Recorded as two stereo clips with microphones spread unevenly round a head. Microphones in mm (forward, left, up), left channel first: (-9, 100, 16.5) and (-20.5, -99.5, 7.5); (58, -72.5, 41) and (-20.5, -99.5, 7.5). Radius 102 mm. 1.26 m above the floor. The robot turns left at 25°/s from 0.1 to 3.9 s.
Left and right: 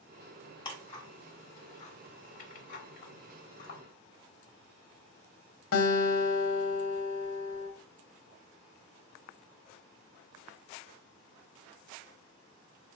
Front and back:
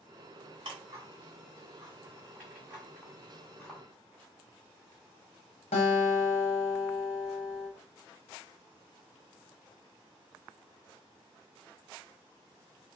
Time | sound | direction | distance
0.7 | ticking | 145° left | 1.0 m
5.7 | a guitar | 60° left | 0.8 m